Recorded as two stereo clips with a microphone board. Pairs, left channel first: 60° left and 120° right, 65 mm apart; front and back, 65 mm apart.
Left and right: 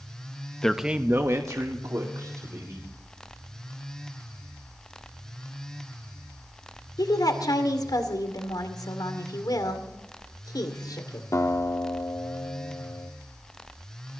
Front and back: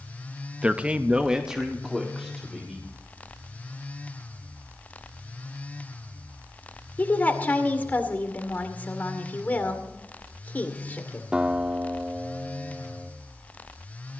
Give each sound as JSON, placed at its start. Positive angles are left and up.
{"t": 0.6, "sound": "a man speaking", "azimuth_deg": 125, "distance_m": 0.8}
{"t": 7.0, "sound": "a woman speaking", "azimuth_deg": 60, "distance_m": 2.0}
{"t": 11.3, "sound": "a guitar", "azimuth_deg": 100, "distance_m": 0.8}